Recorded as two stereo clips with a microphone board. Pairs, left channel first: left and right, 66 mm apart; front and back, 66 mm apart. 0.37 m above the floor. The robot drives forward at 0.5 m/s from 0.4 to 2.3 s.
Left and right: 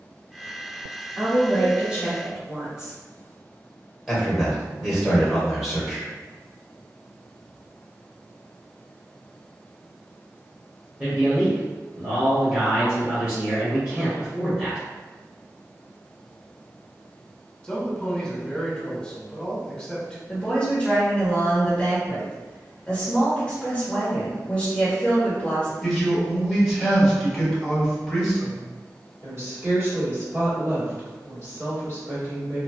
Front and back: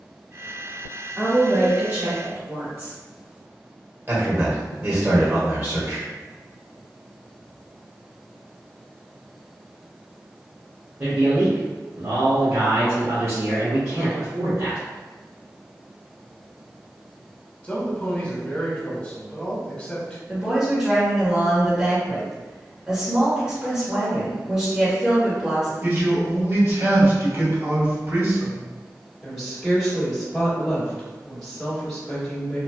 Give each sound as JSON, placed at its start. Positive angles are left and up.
{"t": 1.2, "sound": "a woman speaking", "azimuth_deg": -150, "distance_m": 1.6}
{"t": 4.1, "sound": "a man speaking", "azimuth_deg": -170, "distance_m": 1.4}
{"t": 11.0, "sound": "a man speaking", "azimuth_deg": -155, "distance_m": 1.3}
{"t": 17.6, "sound": "a man speaking", "azimuth_deg": 30, "distance_m": 0.9}
{"t": 20.3, "sound": "a woman speaking", "azimuth_deg": 120, "distance_m": 1.3}
{"t": 25.8, "sound": "a man speaking", "azimuth_deg": 175, "distance_m": 2.0}
{"t": 29.2, "sound": "a woman speaking", "azimuth_deg": -95, "distance_m": 1.9}